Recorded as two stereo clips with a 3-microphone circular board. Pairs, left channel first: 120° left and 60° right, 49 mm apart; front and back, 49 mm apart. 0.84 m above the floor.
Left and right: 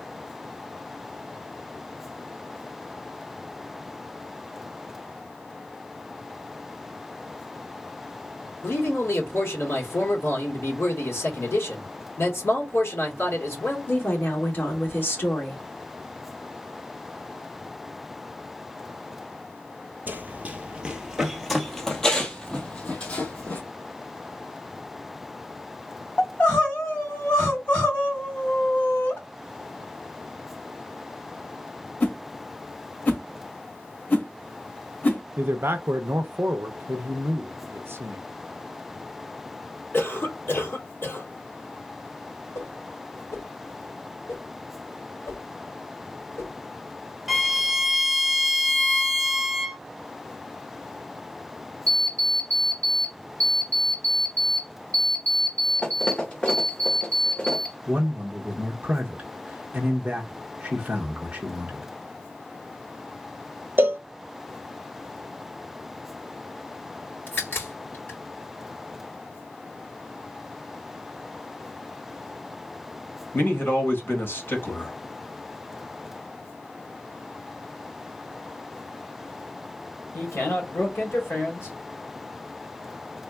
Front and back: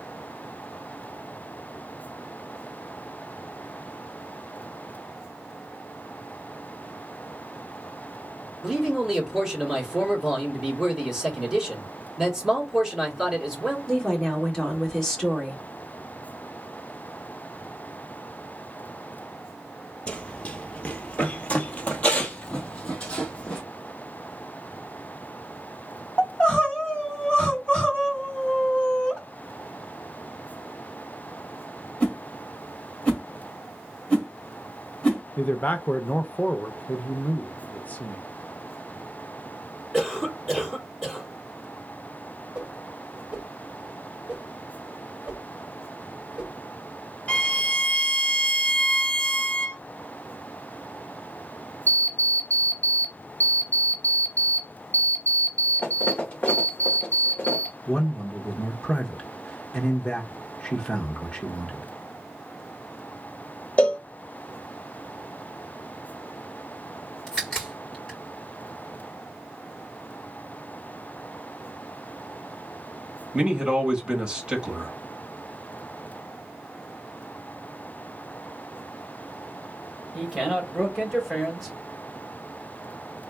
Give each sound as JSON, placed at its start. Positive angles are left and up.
{"t": 8.6, "sound": "a man speaking", "azimuth_deg": 100, "distance_m": 2.5}
{"t": 13.9, "sound": "a woman speaking", "azimuth_deg": 80, "distance_m": 2.0}
{"t": 20.1, "sound": "running footsteps", "azimuth_deg": -45, "distance_m": 1.0}
{"t": 26.2, "sound": "crying", "azimuth_deg": 65, "distance_m": 2.5}
{"t": 32.0, "sound": "a whoosh", "azimuth_deg": 65, "distance_m": 1.8}
{"t": 35.4, "sound": "a man speaking", "azimuth_deg": -50, "distance_m": 0.5}
{"t": 39.9, "sound": "a cough", "azimuth_deg": 75, "distance_m": 2.5}
{"t": 42.5, "sound": "a whoosh", "azimuth_deg": 115, "distance_m": 1.1}
{"t": 47.3, "sound": "a violin", "azimuth_deg": 25, "distance_m": 0.6}
{"t": 51.9, "sound": "an alarm clock", "azimuth_deg": 55, "distance_m": 1.4}
{"t": 57.9, "sound": "a man speaking", "azimuth_deg": -35, "distance_m": 0.7}
{"t": 63.8, "sound": "a cowbell", "azimuth_deg": -50, "distance_m": 0.7}
{"t": 67.3, "sound": "a crack", "azimuth_deg": 75, "distance_m": 2.5}
{"t": 73.3, "sound": "a man speaking", "azimuth_deg": 110, "distance_m": 1.5}
{"t": 80.1, "sound": "a man speaking", "azimuth_deg": 90, "distance_m": 1.9}